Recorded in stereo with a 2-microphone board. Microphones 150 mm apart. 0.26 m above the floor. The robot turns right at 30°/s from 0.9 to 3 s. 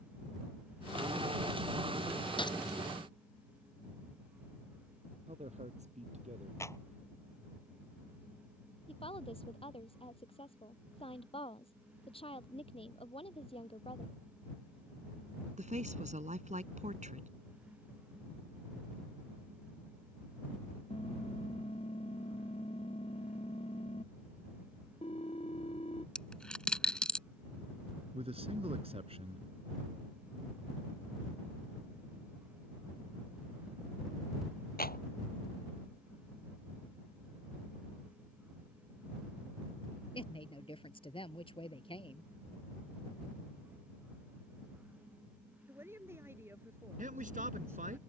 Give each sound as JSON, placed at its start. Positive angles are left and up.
{"t": 2.4, "sound": "a gunshot", "side_deg": 35}
{"t": 5.3, "sound": "a man speaking", "side_deg": -50}
{"t": 6.6, "sound": "a clap", "side_deg": 20}
{"t": 8.9, "sound": "a woman speaking", "side_deg": 40}
{"t": 15.6, "sound": "a woman speaking", "side_deg": -50}
{"t": 20.9, "sound": "typing on a keyboard", "side_deg": 45}
{"t": 26.1, "sound": "a dropped coin", "side_deg": 5}
{"t": 28.1, "sound": "a man speaking", "side_deg": -40}
{"t": 34.8, "sound": "a clap", "side_deg": 80}
{"t": 40.1, "sound": "a woman speaking", "side_deg": 35}
{"t": 45.7, "sound": "a woman speaking", "side_deg": -15}
{"t": 47.0, "sound": "a man speaking", "side_deg": -60}